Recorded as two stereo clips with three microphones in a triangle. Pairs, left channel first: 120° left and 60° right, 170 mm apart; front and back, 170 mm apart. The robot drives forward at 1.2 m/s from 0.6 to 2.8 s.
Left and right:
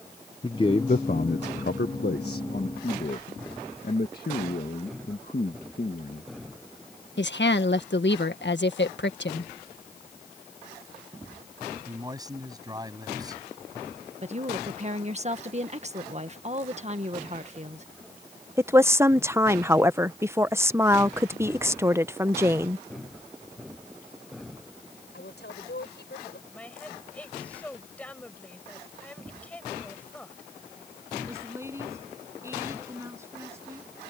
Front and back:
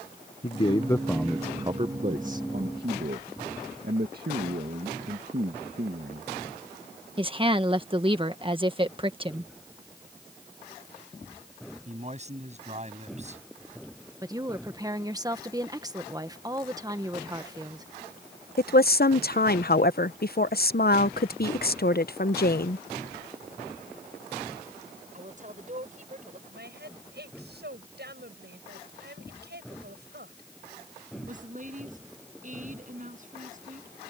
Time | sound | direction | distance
0.4 | a man speaking | 55° left | ?
7.2 | a woman speaking | 120° left | ?
11.8 | a man speaking | 130° right | ?
14.2 | a woman speaking | 110° right | ?
18.6 | a woman speaking | 15° left | ?
25.1 | a woman speaking | 135° left | ?
26.5 | a woman speaking | 160° right | ?
31.3 | a woman speaking | 135° right | ?